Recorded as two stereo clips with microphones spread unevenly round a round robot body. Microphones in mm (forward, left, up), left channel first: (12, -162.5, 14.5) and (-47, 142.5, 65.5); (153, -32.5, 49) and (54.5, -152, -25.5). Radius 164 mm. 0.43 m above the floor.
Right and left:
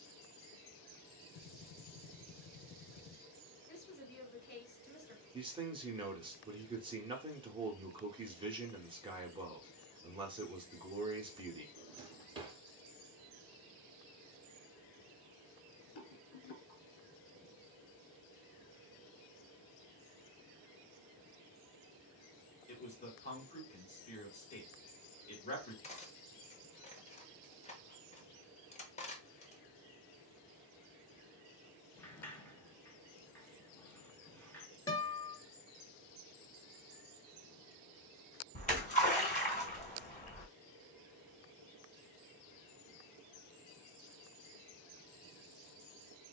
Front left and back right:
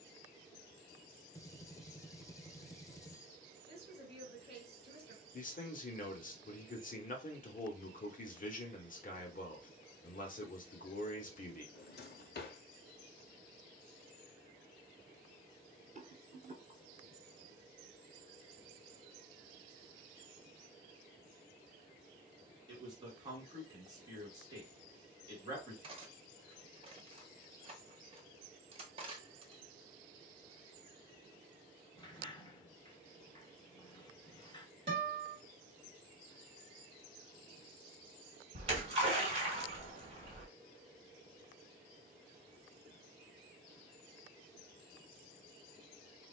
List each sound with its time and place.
1.4 s a gunshot: 40° right, 0.7 m
3.7 s a woman speaking: 135° right, 2.0 m
5.3 s a man speaking: 25° left, 0.9 m
11.8 s a drawer: 25° left, 0.6 m
15.9 s a rattle: 80° right, 1.2 m
22.7 s a man speaking: 130° right, 2.0 m
25.8 s cutlery clinking: 140° right, 0.8 m
32.0 s a sliding door: 40° right, 0.8 m
34.9 s a guitar: 150° right, 1.4 m
38.5 s a splash: 135° right, 1.9 m